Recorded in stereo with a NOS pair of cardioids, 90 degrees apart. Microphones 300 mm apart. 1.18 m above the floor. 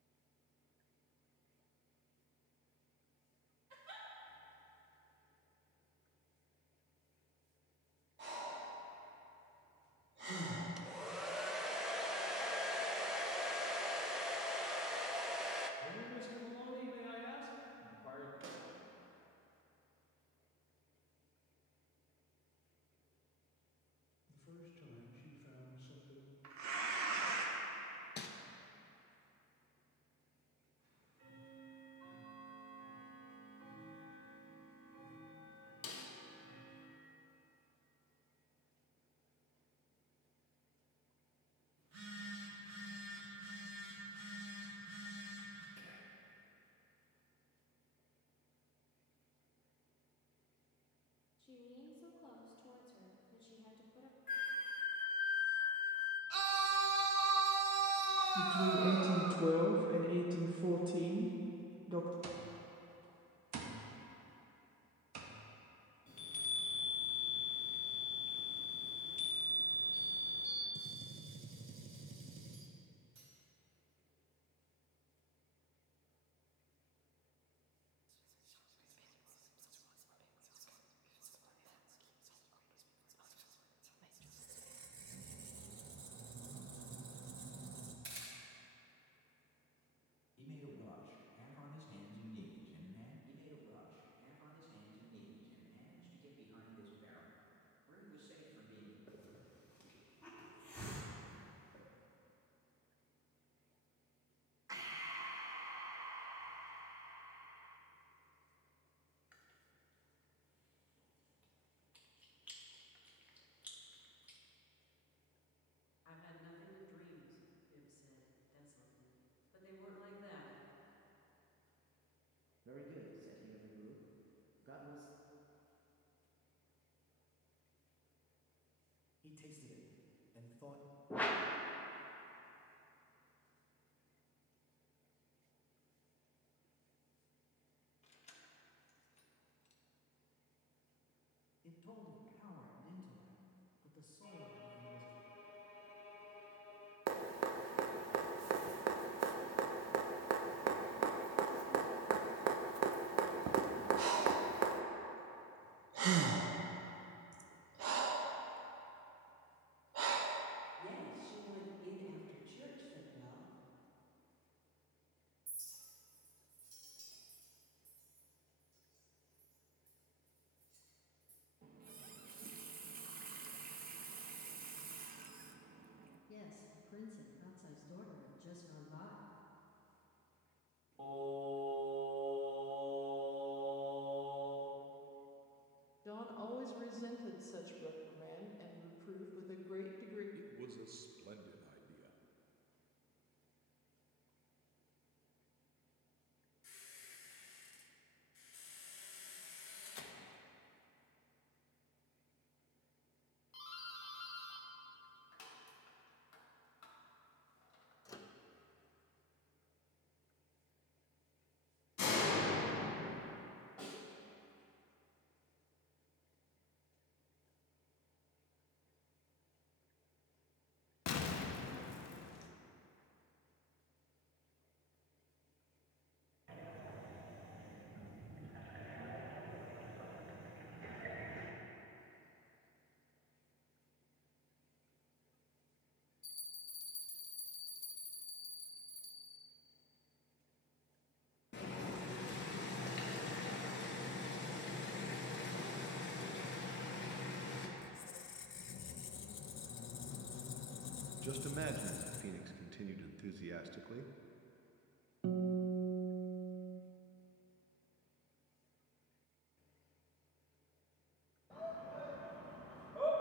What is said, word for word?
First time she found something. She leaned so close towards her that she had to put up. Between eighteen twelve and eighteen fourteen, Doctor He made a brush, half on his hands and knees, and then he made a brush, half on his hands and knees, and managed to get behind this barrel, where he was safe from being. I've had nothing but dreams, Bibb said desolately, but they weren't like that. Very good, said he in the group. God was. He tasted it and thought. It told of power and intellect, but the soul was. Yes, she went in after church, said Belle. Yes, the prince and Outside's daughter had just gone by. Dawn always resented such reprimand and reproof with a great degree. It was a splendid idea. Just imagine, Phoenix continued enthusiastically.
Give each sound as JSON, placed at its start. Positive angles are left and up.
{"t": 3.7, "sound": "a giggle", "azimuth_deg": -65, "distance_m": 2.5}
{"t": 8.2, "sound": "breathing", "azimuth_deg": -35, "distance_m": 1.9}
{"t": 10.8, "sound": "a hair dryer", "azimuth_deg": 0, "distance_m": 0.6}
{"t": 15.8, "sound": "a man speaking", "azimuth_deg": 10, "distance_m": 1.5}
{"t": 18.4, "sound": "a pop", "azimuth_deg": -45, "distance_m": 1.0}
{"t": 24.3, "sound": "a man speaking", "azimuth_deg": 35, "distance_m": 2.0}
{"t": 26.4, "sound": "tearing paper", "azimuth_deg": -70, "distance_m": 1.0}
{"t": 28.2, "sound": "crumpling", "azimuth_deg": 35, "distance_m": 0.7}
{"t": 30.8, "sound": "ticking", "azimuth_deg": -55, "distance_m": 2.5}
{"t": 35.8, "sound": "a snare drum", "azimuth_deg": 50, "distance_m": 1.1}
{"t": 41.8, "sound": "a phone buzzing", "azimuth_deg": -60, "distance_m": 2.5}
{"t": 45.8, "sound": "whispering", "azimuth_deg": -20, "distance_m": 2.5}
{"t": 51.4, "sound": "a woman speaking", "azimuth_deg": 15, "distance_m": 2.0}
{"t": 54.3, "sound": "a flute", "azimuth_deg": 30, "distance_m": 0.6}
{"t": 56.3, "sound": "a scream", "azimuth_deg": -55, "distance_m": 1.0}
{"t": 58.4, "sound": "a woman speaking", "azimuth_deg": -15, "distance_m": 1.0}
{"t": 62.2, "sound": "an alarm clock", "azimuth_deg": -65, "distance_m": 1.0}
{"t": 66.1, "sound": "a chime", "azimuth_deg": 25, "distance_m": 2.0}
{"t": 70.8, "sound": "a gunshot", "azimuth_deg": -45, "distance_m": 1.0}
{"t": 73.2, "sound": "cutlery clinking", "azimuth_deg": -70, "distance_m": 2.0}
{"t": 78.1, "sound": "whispering", "azimuth_deg": -65, "distance_m": 0.5}
{"t": 84.2, "sound": "a squeak", "azimuth_deg": -50, "distance_m": 0.8}
{"t": 88.0, "sound": "a camera shutter", "azimuth_deg": -40, "distance_m": 2.5}
{"t": 90.4, "sound": "a man speaking", "azimuth_deg": 20, "distance_m": 2.5}
{"t": 93.3, "sound": "a man speaking", "azimuth_deg": -65, "distance_m": 2.5}
{"t": 99.1, "sound": "a hiss", "azimuth_deg": 5, "distance_m": 2.0}
{"t": 104.7, "sound": "breathing", "azimuth_deg": -10, "distance_m": 0.6}
{"t": 109.3, "sound": "chewing", "azimuth_deg": -5, "distance_m": 1.2}
{"t": 116.0, "sound": "a woman speaking", "azimuth_deg": 50, "distance_m": 1.7}
{"t": 122.7, "sound": "a man speaking", "azimuth_deg": -40, "distance_m": 1.0}
{"t": 129.2, "sound": "a man speaking", "azimuth_deg": 5, "distance_m": 1.5}
{"t": 131.1, "sound": "a whoosh", "azimuth_deg": 5, "distance_m": 0.9}
{"t": 138.0, "sound": "keys jangling", "azimuth_deg": 25, "distance_m": 0.9}
{"t": 141.6, "sound": "a man speaking", "azimuth_deg": 25, "distance_m": 1.8}
{"t": 144.2, "sound": "a violin", "azimuth_deg": 20, "distance_m": 1.1}
{"t": 147.1, "sound": "dripping", "azimuth_deg": -60, "distance_m": 0.6}
{"t": 154.0, "sound": "breathing", "azimuth_deg": -55, "distance_m": 0.6}
{"t": 160.8, "sound": "a woman speaking", "azimuth_deg": -15, "distance_m": 2.5}
{"t": 165.5, "sound": "a clink", "azimuth_deg": -55, "distance_m": 1.7}
{"t": 171.6, "sound": "a running tap", "azimuth_deg": -30, "distance_m": 0.5}
{"t": 176.3, "sound": "a woman speaking", "azimuth_deg": 35, "distance_m": 0.9}
{"t": 181.0, "sound": "singing", "azimuth_deg": -20, "distance_m": 2.5}
{"t": 186.1, "sound": "a woman speaking", "azimuth_deg": 10, "distance_m": 1.2}
{"t": 190.3, "sound": "a man speaking", "azimuth_deg": -30, "distance_m": 0.7}
{"t": 196.6, "sound": "a squeak", "azimuth_deg": 45, "distance_m": 0.8}
{"t": 203.5, "sound": "a doorbell", "azimuth_deg": 70, "distance_m": 1.4}
{"t": 208.1, "sound": "a microwave", "azimuth_deg": 10, "distance_m": 0.5}
{"t": 212.0, "sound": "a door slam", "azimuth_deg": 70, "distance_m": 1.4}
{"t": 213.8, "sound": "a snare drum", "azimuth_deg": 5, "distance_m": 2.5}
{"t": 221.1, "sound": "an explosion", "azimuth_deg": 65, "distance_m": 0.7}
{"t": 226.5, "sound": "breathing", "azimuth_deg": -40, "distance_m": 1.2}
{"t": 236.2, "sound": "a bell", "azimuth_deg": 30, "distance_m": 2.0}
{"t": 241.5, "sound": "boiling", "azimuth_deg": 35, "distance_m": 1.1}
{"t": 247.8, "sound": "a squeak", "azimuth_deg": 45, "distance_m": 0.5}
{"t": 251.2, "sound": "a man speaking", "azimuth_deg": -40, "distance_m": 0.6}
{"t": 255.2, "sound": "a guitar", "azimuth_deg": -60, "distance_m": 0.7}
{"t": 261.5, "sound": "a shout", "azimuth_deg": 0, "distance_m": 2.5}